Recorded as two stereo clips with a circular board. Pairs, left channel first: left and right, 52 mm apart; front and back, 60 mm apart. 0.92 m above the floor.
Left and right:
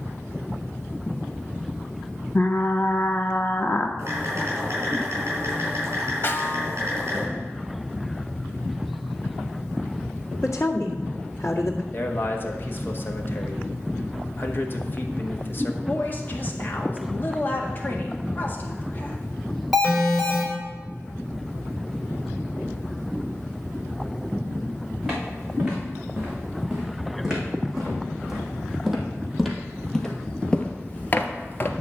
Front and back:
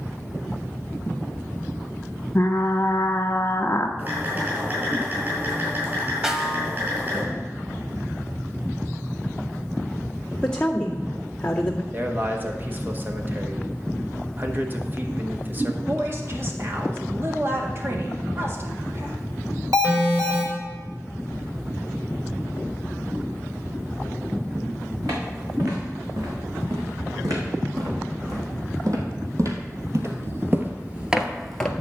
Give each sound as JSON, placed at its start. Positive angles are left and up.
{"t": 2.4, "sound": "frying", "azimuth_deg": 45, "distance_m": 0.8}
{"t": 4.0, "sound": "typing on a keyboard", "azimuth_deg": -125, "distance_m": 5.0}
{"t": 6.2, "sound": "a snare drum", "azimuth_deg": 100, "distance_m": 1.0}
{"t": 10.4, "sound": "a woman speaking", "azimuth_deg": 75, "distance_m": 2.0}
{"t": 11.9, "sound": "a man speaking", "azimuth_deg": 130, "distance_m": 1.3}
{"t": 15.9, "sound": "a woman speaking", "azimuth_deg": 140, "distance_m": 1.7}
{"t": 19.7, "sound": "an alarm", "azimuth_deg": -175, "distance_m": 4.5}
{"t": 25.0, "sound": "footsteps", "azimuth_deg": -165, "distance_m": 5.5}